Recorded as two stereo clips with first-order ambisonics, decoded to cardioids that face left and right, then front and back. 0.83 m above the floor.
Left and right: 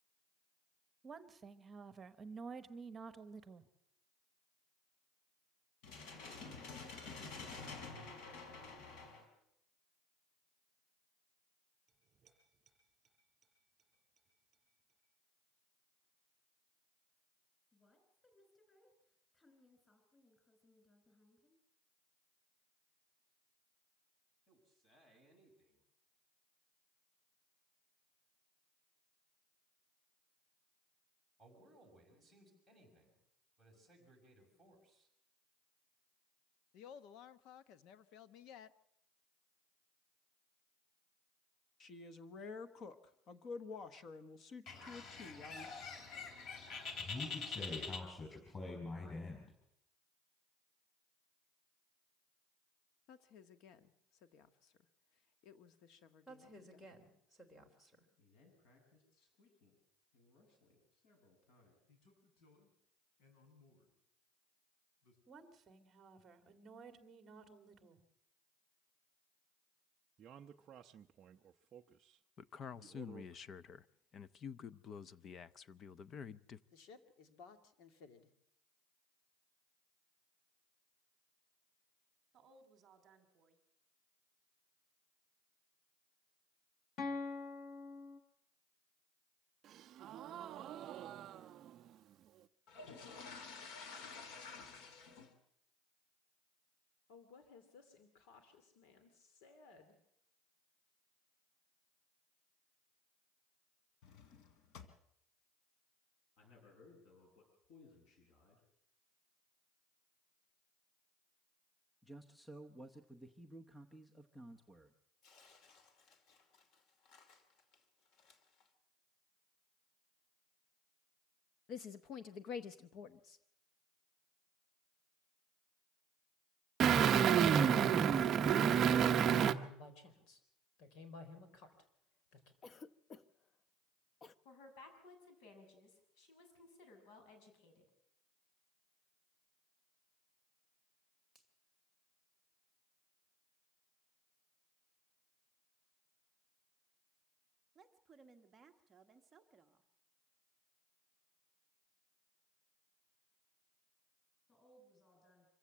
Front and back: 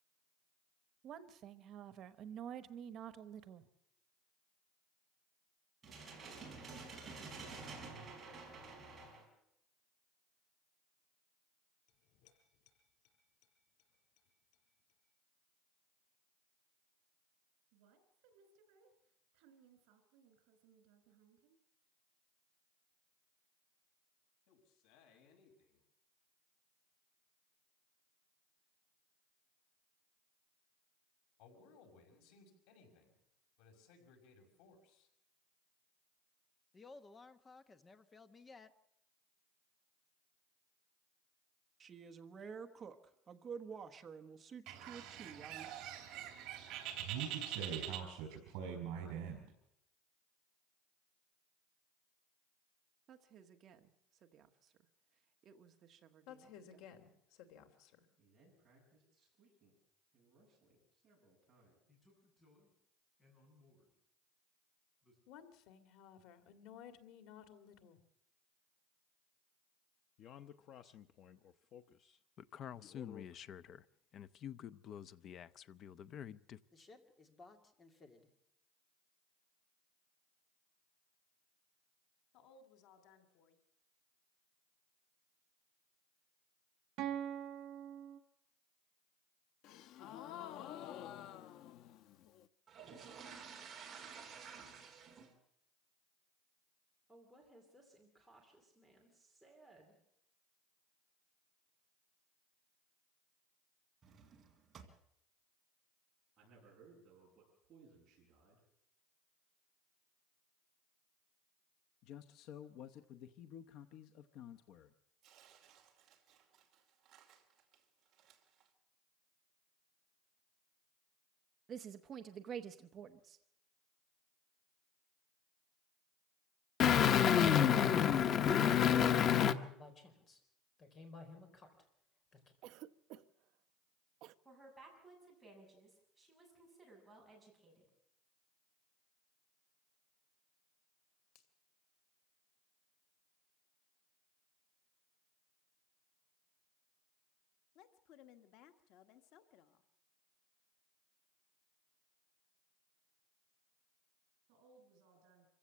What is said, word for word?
One thing, however, annoyed me not a little. What? Said Mister Bird, coming in softly and closing the door behind him. Don't say anything. A whirlwind seems anything but a segregative force. The old alarm clock has never failed me yet. She is a rare cook, a good washer, and will suit you to a T. I'm... Who could say how such a play might end? That's his again, said the officer. It was the Chevrolet. That's his again, said the officer. He then practiced squeaking and rustling several times. He took the tiller and unmoored. The... One thing, however, annoyed me not a little. Beyond the crossing point or focus. But Carl soon reassured her, and a few good blows of the axe revealed a very different... The ship is bought and fitted. The old was all done for you. Oh, what has this incautious man said? I never heard, though, of what poison she died. Just so was it with the Hebrew copies of God's Word. This is a point of the greatest importance. By chance, there came by him a cart that came... For her backwoods advantages, she was considered well educated. Let's put him in the bathtub and soak it off. The old was all done.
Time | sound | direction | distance
1.0 | a woman speaking | 150° right | 1.0 m
5.8 | dishes clattering | 105° left | 5.5 m
11.9 | a clink | 25° right | 6 m
17.7 | a woman speaking | 165° left | 4 m
24.5 | a man speaking | 15° left | 6 m
31.4 | a man speaking | straight ahead | 6 m
36.7 | a woman speaking | 70° left | 0.9 m
41.8 | a woman speaking | 125° left | 1.2 m
44.7 | a bird | 140° left | 3 m
47.0 | a man speaking | 160° left | 5 m
53.1 | a woman speaking | 125° left | 1.3 m
56.3 | a woman speaking | 10° left | 3 m
58.2 | a man speaking | 110° left | 8.5 m
61.9 | a man speaking | 70° left | 7.5 m
65.3 | a woman speaking | 25° right | 2 m
70.2 | a man speaking | 35° right | 0.6 m
72.4 | a man speaking | 40° left | 0.5 m
76.7 | a man speaking | 70° left | 2 m
82.3 | a woman speaking | 30° right | 2.5 m
87.0 | a guitar | 140° left | 1.6 m
89.6 | a gasp | 35° right | 0.6 m
92.7 | a toilet flushing | 115° left | 3 m
97.1 | a woman speaking | 90° left | 2.5 m
104.0 | a drawer | 115° left | 2 m
106.4 | a man speaking | 120° left | 6.5 m
112.0 | a man speaking | straight ahead | 0.8 m
115.2 | tearing paper | 130° left | 2.5 m
121.7 | a woman speaking | 125° left | 0.7 m
126.8 | a drill | 40° right | 0.8 m
129.6 | a man speaking | 65° left | 4.5 m
132.6 | a cough | 155° left | 0.6 m
134.4 | a woman speaking | 95° left | 6 m
141.3 | a finger snap | 10° left | 2.5 m
147.8 | a woman speaking | 20° right | 1.3 m
154.5 | a woman speaking | 160° left | 5 m